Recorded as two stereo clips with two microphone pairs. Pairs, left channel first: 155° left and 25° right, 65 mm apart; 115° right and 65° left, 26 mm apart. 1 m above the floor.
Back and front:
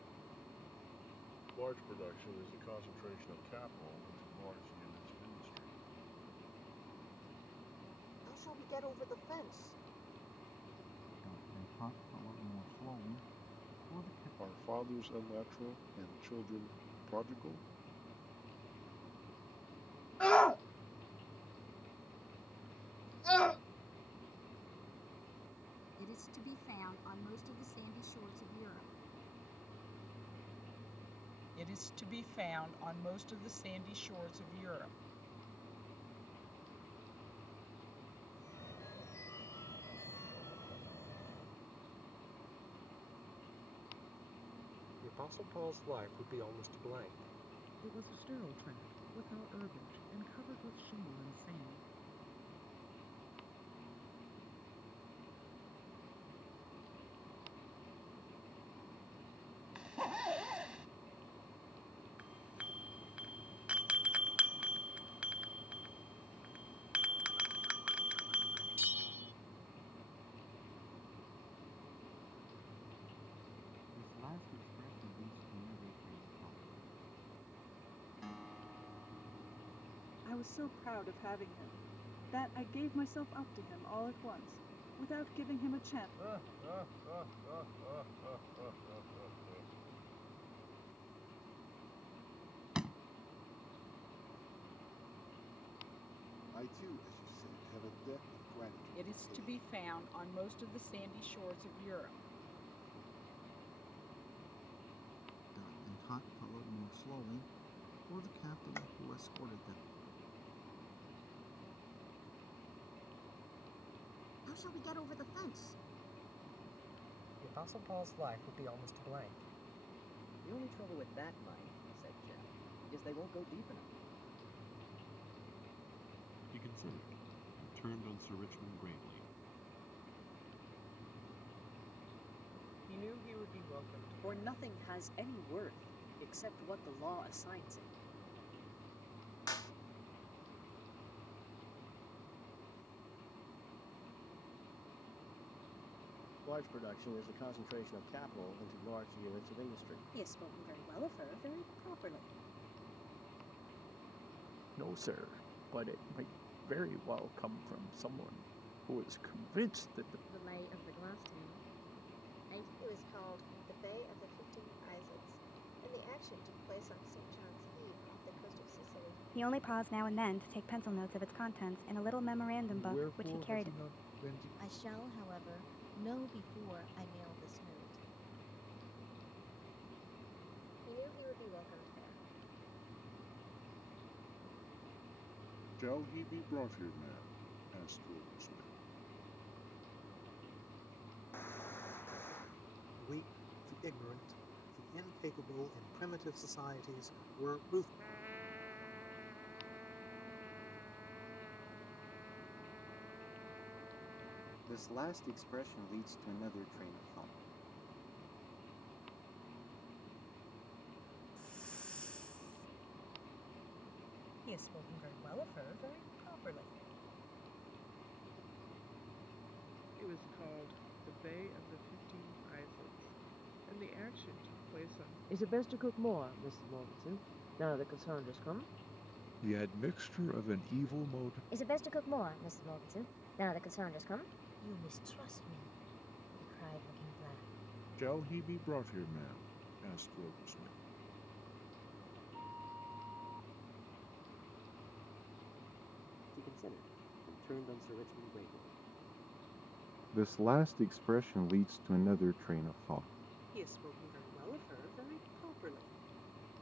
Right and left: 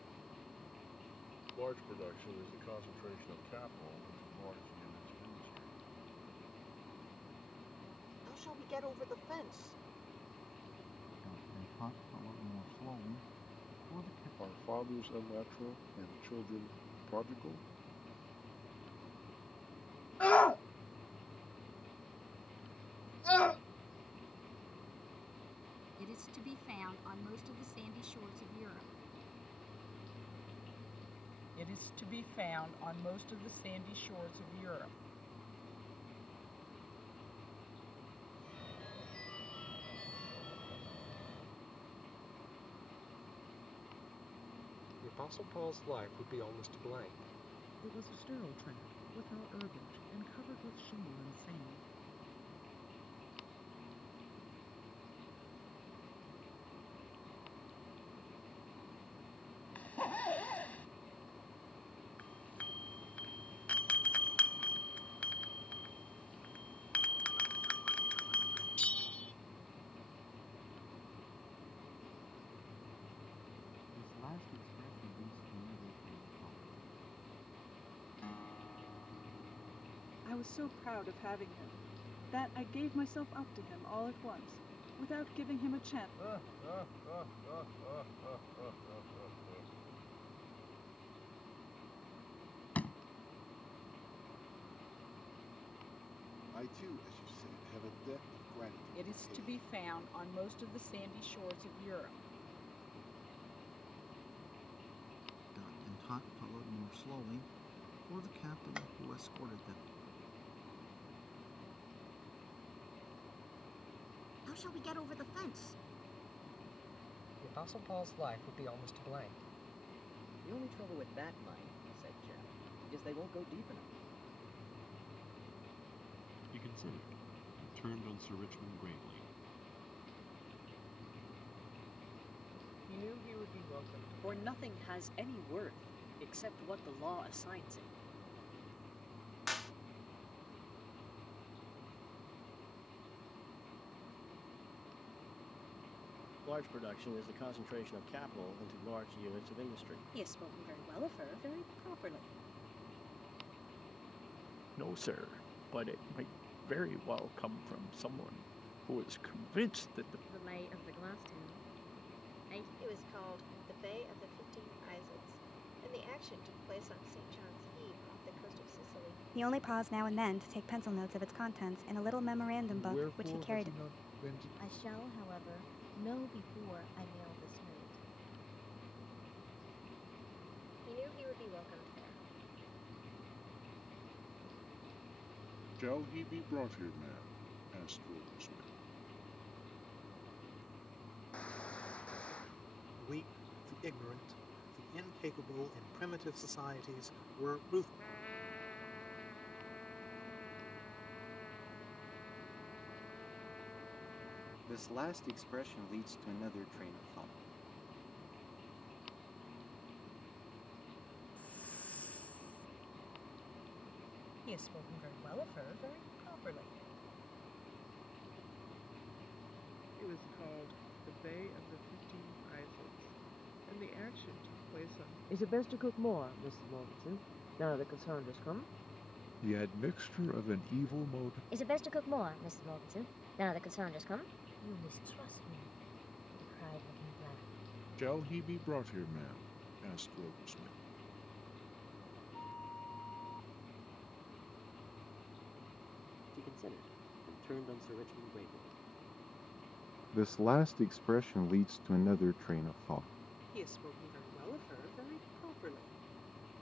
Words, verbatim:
Large production is the concentration of capital into large units of industry. How shall we get over the fence? They talk a little more slowly. Are fathers unnatural and children prodigal? Ah! Ah! It is to be found on most of the sandy shores of Europe. It is to be found on most of the sandy shores of Europe. The Apostle Paul's life would be almost to blame. It was a sterile tract, without herbage, and covered with shingle and sand. This last expression leads to another train of thought. I was so proud of having him that I gave myself up to him all at once, without giving him a chance. Uh, uh, uh, uh, uh, uh, uh, uh, uh. I too, as you said, have a debt of gratitude. It is to be found on most of the sandy shores of Europe. And talked a little more slowly for the captain who escorted them. How shall we get over the fence? The Apostle Paul's life would be almost to blame. The only trouble with that, Mike, said Jeff, is they won't go deep enough. He considered and turned on Sir Richmond gravely. He knew he would be welcomed. For nothing has any worth except what the law assigns it. Large production is the concentration of capital into large units of industry. He has spoken very well of her, very properly. No, sir, but it might very well come from someone who is convinced that the... The Lay of the Glass Tomb. It was called The Bay of the Fifteen Isles, and the action took place on Saint John's Eve off the coast of Sicily. He only paused now and then to take pencil notes of its contents in a little memorandum book Wherefore which he carried. He not been to... I shall, however, know before I mail this note. He knew he would be welcomed there. Shall he be brought here, ma'am? Asked Lord Smith. The weak, the ignorant, the incapable in primitive societies were ruthless. This last expression leads to another train of thought. He has spoken very well of her, very properly. It was called The Bay of the Fifteen Isles, and the action took place on... Is it best to cook more, Missus Morganson, now that Cassandra's come? The admixture of an evil motive... Is it best to cook more, Missus Morganson, now that Cassandra's come? You mistrust me, he cried, looking black. Shall he be brought here, ma'am? Asked Lord Smith. She considered, and turned on Sir Richmond gravely. This last expression leads to another train of thought. He has spoken very well of her, very properly.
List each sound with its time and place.
1.6 s a man speaking: 145° right; by 5.8 s 120° right
8.2 s a woman speaking: 135° left
11.2 s a man speaking: 150° right
14.4 s a man speaking: 105° right
20.2 s a shout: 135° right
26.0 s a woman speaking: 120° left
31.6 s a woman speaking: 105° right
38.3 s a phone ringing: 165° right
45.0 s a man speaking: 75° right
47.8 s a woman speaking: 85° right
59.8 s a zipper: 100° right
62.2 s a doorbell: 95° right
68.8 s a bell: 80° right
73.9 s a man speaking: 85° right
78.2 s a guitar: 115° right
80.2 s a woman speaking: 155° right
86.2 s laughter: 90° right
92.8 s a door slam: 100° right
96.5 s a man speaking: straight behind
99.0 s a woman speaking: 140° right
105.5 s a man speaking: 140° left
108.8 s tapping: 110° left
114.5 s a woman speaking: 170° left
117.4 s a man speaking: 70° right
120.4 s a man speaking: 110° left
126.5 s a man speaking: 150° right
132.9 s a woman speaking: 125° right
134.2 s a man speaking: 170° right
139.5 s a clap: 150° left
146.5 s a man speaking: 155° left
150.1 s a woman speaking: 130° left
154.8 s a man speaking: 45° right
160.3 s a woman speaking: straight behind
162.8 s a woman speaking: 130° left
169.3 s a woman speaking: 120° left
172.7 s a man speaking: 175° left
174.6 s a woman speaking: 115° right
180.9 s a woman speaking: 155° left
185.8 s a man speaking: 130° left
191.3 s a gunshot: 150° right
193.0 s a man speaking: 170° left
198.0 s a trumpet: 80° right
204.7 s a man speaking: 170° left
211.4 s a hiss: 130° right
214.5 s a woman speaking: 150° right
220.0 s a woman speaking: 95° right
225.3 s a woman speaking: 100° right
229.4 s a man speaking: 120° right
231.5 s a woman speaking: 120° left
234.6 s a woman speaking: 125° right
238.0 s a man speaking: 175° right
242.3 s a flute: 90° right
246.3 s a man speaking: 175° right
250.1 s a man speaking: 80° right
253.5 s a woman speaking: 80° right